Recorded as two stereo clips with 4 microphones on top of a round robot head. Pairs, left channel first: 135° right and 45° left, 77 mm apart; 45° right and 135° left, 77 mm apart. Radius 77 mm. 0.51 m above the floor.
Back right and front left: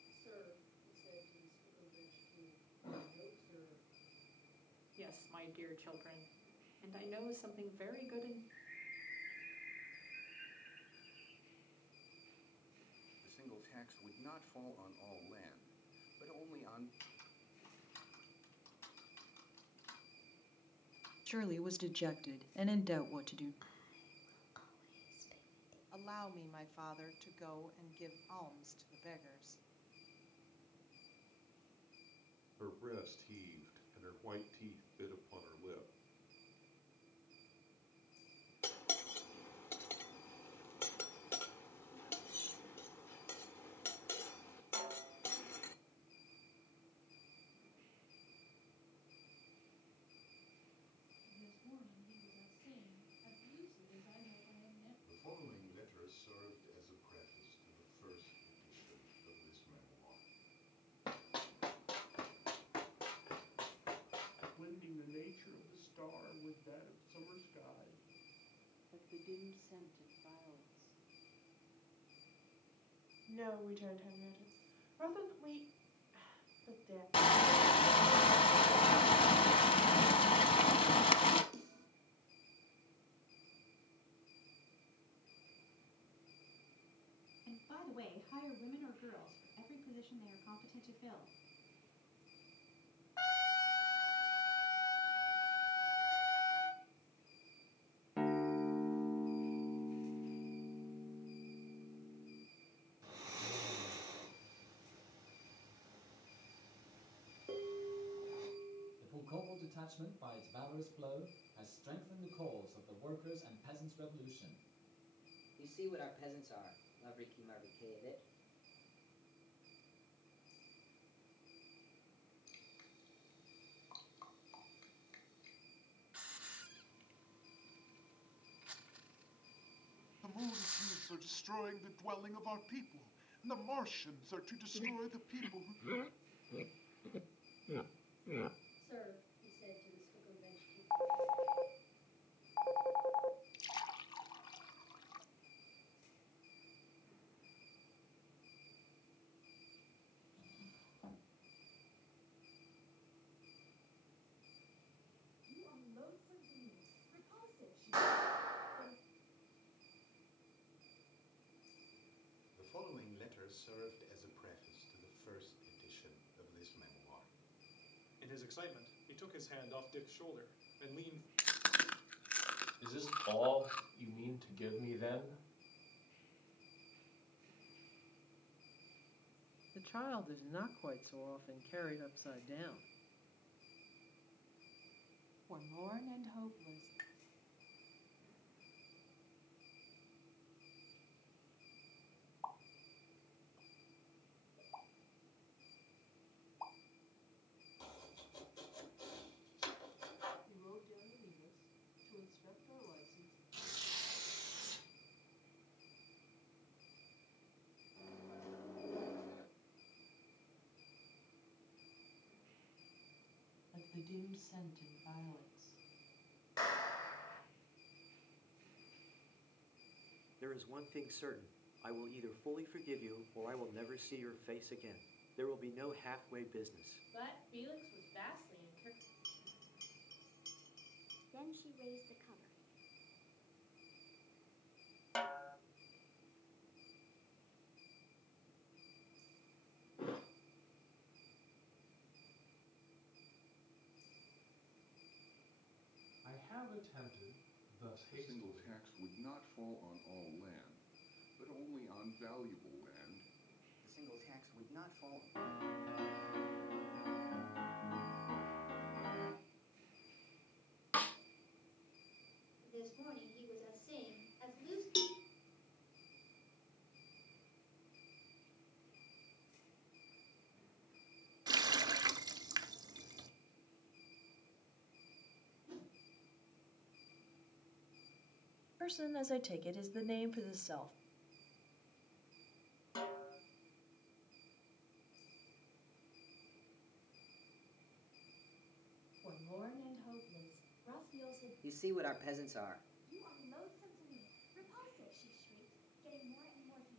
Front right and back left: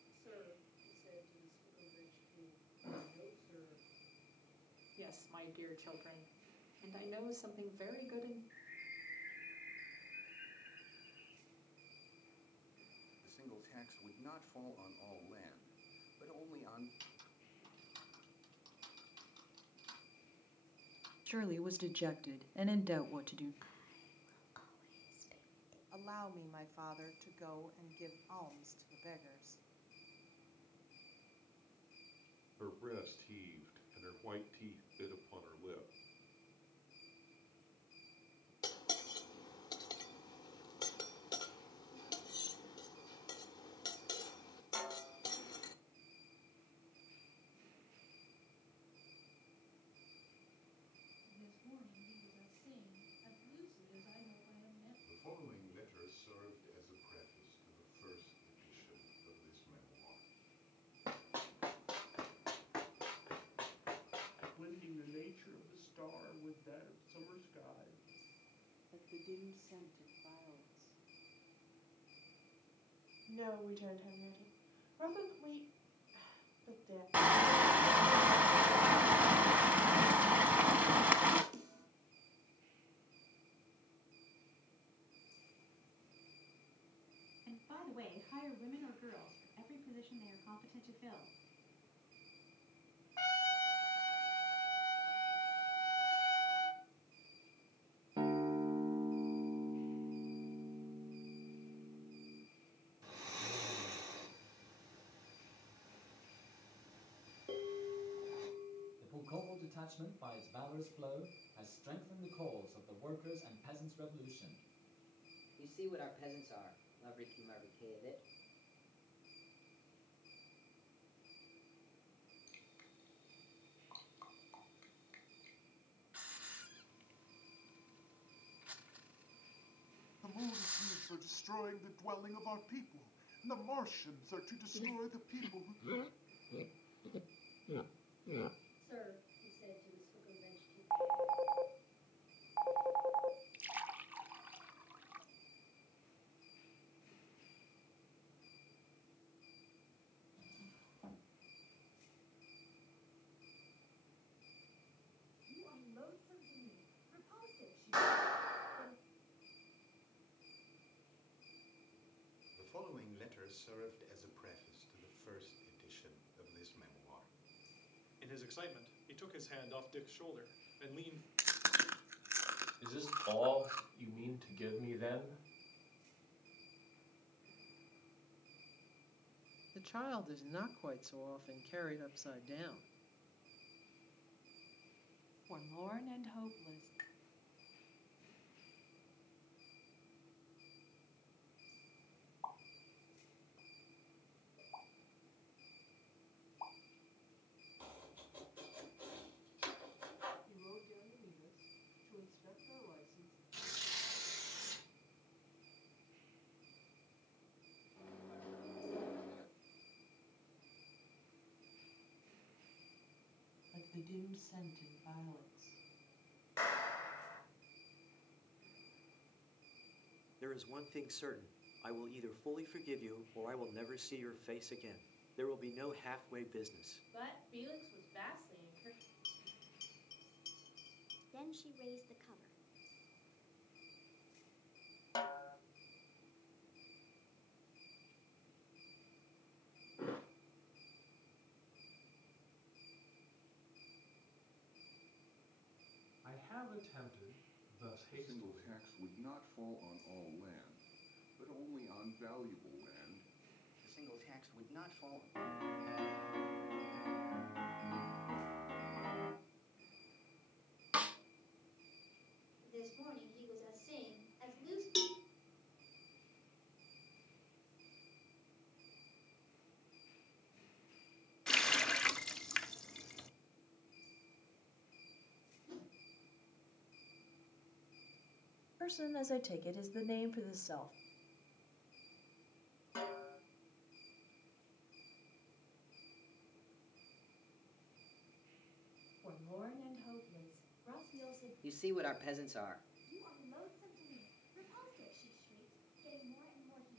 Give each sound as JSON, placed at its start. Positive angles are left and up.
{"t": 0.1, "sound": "a woman speaking", "azimuth_deg": 95, "distance_m": 3.5}
{"t": 2.8, "sound": "a thud", "azimuth_deg": -115, "distance_m": 3.5}
{"t": 5.0, "sound": "a woman speaking", "azimuth_deg": 110, "distance_m": 1.8}
{"t": 8.5, "sound": "a bird", "azimuth_deg": 150, "distance_m": 1.2}
{"t": 13.2, "sound": "a man speaking", "azimuth_deg": -85, "distance_m": 1.1}
{"t": 17.0, "sound": "typing on a keyboard", "azimuth_deg": 165, "distance_m": 1.7}
{"t": 21.3, "sound": "a woman speaking", "azimuth_deg": 155, "distance_m": 0.8}
{"t": 23.6, "sound": "whispering", "azimuth_deg": -110, "distance_m": 2.5}
{"t": 25.9, "sound": "a woman speaking", "azimuth_deg": 145, "distance_m": 0.9}
{"t": 32.6, "sound": "a man speaking", "azimuth_deg": 85, "distance_m": 1.7}
{"t": 38.6, "sound": "cutlery clinking", "azimuth_deg": -75, "distance_m": 0.6}
{"t": 44.8, "sound": "a snare drum", "azimuth_deg": 55, "distance_m": 0.7}
{"t": 51.2, "sound": "a woman speaking", "azimuth_deg": -130, "distance_m": 3.5}
{"t": 55.0, "sound": "a man speaking", "azimuth_deg": -115, "distance_m": 5.5}
{"t": 61.1, "sound": "running footsteps", "azimuth_deg": -175, "distance_m": 1.4}
{"t": 64.6, "sound": "a man speaking", "azimuth_deg": -120, "distance_m": 3.0}
{"t": 68.9, "sound": "a woman speaking", "azimuth_deg": 100, "distance_m": 1.0}
{"t": 73.3, "sound": "a woman speaking", "azimuth_deg": 120, "distance_m": 3.0}
{"t": 77.1, "sound": "crushing", "azimuth_deg": -155, "distance_m": 0.6}
{"t": 81.5, "sound": "a snare drum", "azimuth_deg": 95, "distance_m": 1.9}
{"t": 87.5, "sound": "a woman speaking", "azimuth_deg": -160, "distance_m": 4.0}
{"t": 93.2, "sound": "a trumpet", "azimuth_deg": -95, "distance_m": 1.6}
{"t": 98.2, "sound": "a guitar", "azimuth_deg": 135, "distance_m": 0.7}
{"t": 103.0, "sound": "snoring", "azimuth_deg": 95, "distance_m": 2.5}
{"t": 107.5, "sound": "a bell", "azimuth_deg": 105, "distance_m": 2.0}
{"t": 109.0, "sound": "a man speaking", "azimuth_deg": 80, "distance_m": 3.5}
{"t": 115.6, "sound": "a man speaking", "azimuth_deg": -120, "distance_m": 1.6}
{"t": 122.5, "sound": "dripping", "azimuth_deg": -110, "distance_m": 2.0}
{"t": 126.1, "sound": "a hiss", "azimuth_deg": 95, "distance_m": 1.1}
{"t": 130.2, "sound": "a man speaking", "azimuth_deg": -55, "distance_m": 1.0}
{"t": 134.7, "sound": "a squeak", "azimuth_deg": -65, "distance_m": 0.5}
{"t": 138.8, "sound": "a woman speaking", "azimuth_deg": -130, "distance_m": 4.5}
{"t": 140.9, "sound": "a phone ringing", "azimuth_deg": -175, "distance_m": 0.6}
{"t": 143.5, "sound": "a splash", "azimuth_deg": -160, "distance_m": 0.5}
{"t": 150.4, "sound": "a drawer", "azimuth_deg": -150, "distance_m": 4.0}
{"t": 155.5, "sound": "a woman speaking", "azimuth_deg": 75, "distance_m": 2.5}
{"t": 157.9, "sound": "a clap", "azimuth_deg": 100, "distance_m": 3.5}
{"t": 162.6, "sound": "a man speaking", "azimuth_deg": -130, "distance_m": 1.9}
{"t": 168.2, "sound": "a man speaking", "azimuth_deg": -130, "distance_m": 1.7}
{"t": 171.4, "sound": "chewing", "azimuth_deg": 165, "distance_m": 0.7}
{"t": 172.8, "sound": "a man speaking", "azimuth_deg": -150, "distance_m": 3.0}
{"t": 179.8, "sound": "a woman speaking", "azimuth_deg": -155, "distance_m": 0.8}
{"t": 185.5, "sound": "a woman speaking", "azimuth_deg": 30, "distance_m": 0.9}
{"t": 187.0, "sound": "tapping", "azimuth_deg": -95, "distance_m": 0.6}
{"t": 192.4, "sound": "a pop", "azimuth_deg": -75, "distance_m": 1.0}
{"t": 197.8, "sound": "chopping", "azimuth_deg": -160, "distance_m": 2.5}
{"t": 200.5, "sound": "a woman speaking", "azimuth_deg": -110, "distance_m": 4.0}
{"t": 203.5, "sound": "tearing paper", "azimuth_deg": 90, "distance_m": 3.5}
{"t": 208.0, "sound": "a microwave", "azimuth_deg": -105, "distance_m": 0.9}
{"t": 213.7, "sound": "a woman speaking", "azimuth_deg": -110, "distance_m": 3.5}
{"t": 216.6, "sound": "a clap", "azimuth_deg": -105, "distance_m": 1.8}
{"t": 220.4, "sound": "a man speaking", "azimuth_deg": 60, "distance_m": 1.0}
{"t": 227.1, "sound": "a woman speaking", "azimuth_deg": -135, "distance_m": 2.5}
{"t": 229.0, "sound": "a bell", "azimuth_deg": -90, "distance_m": 1.3}
{"t": 231.3, "sound": "a woman speaking", "azimuth_deg": 60, "distance_m": 1.0}
{"t": 235.2, "sound": "a snare drum", "azimuth_deg": -60, "distance_m": 0.8}
{"t": 240.0, "sound": "a thud", "azimuth_deg": -115, "distance_m": 1.5}
{"t": 246.2, "sound": "a man speaking", "azimuth_deg": 85, "distance_m": 4.0}
{"t": 248.1, "sound": "a man speaking", "azimuth_deg": 160, "distance_m": 1.4}
{"t": 253.8, "sound": "a man speaking", "azimuth_deg": 60, "distance_m": 1.6}
{"t": 255.3, "sound": "a piano", "azimuth_deg": -140, "distance_m": 1.9}
{"t": 260.9, "sound": "a snare drum", "azimuth_deg": -175, "distance_m": 1.0}
{"t": 262.6, "sound": "a woman speaking", "azimuth_deg": -140, "distance_m": 6.0}
{"t": 264.9, "sound": "a cowbell", "azimuth_deg": -135, "distance_m": 1.4}
{"t": 271.5, "sound": "a running tap", "azimuth_deg": 35, "distance_m": 0.5}
{"t": 275.7, "sound": "a whoosh", "azimuth_deg": 115, "distance_m": 5.0}
{"t": 278.8, "sound": "a woman speaking", "azimuth_deg": -40, "distance_m": 1.0}
{"t": 282.9, "sound": "a snare drum", "azimuth_deg": -110, "distance_m": 5.0}
{"t": 289.2, "sound": "a woman speaking", "azimuth_deg": -120, "distance_m": 3.5}
{"t": 291.6, "sound": "a man speaking", "azimuth_deg": 75, "distance_m": 0.9}
{"t": 293.1, "sound": "a woman speaking", "azimuth_deg": 130, "distance_m": 4.5}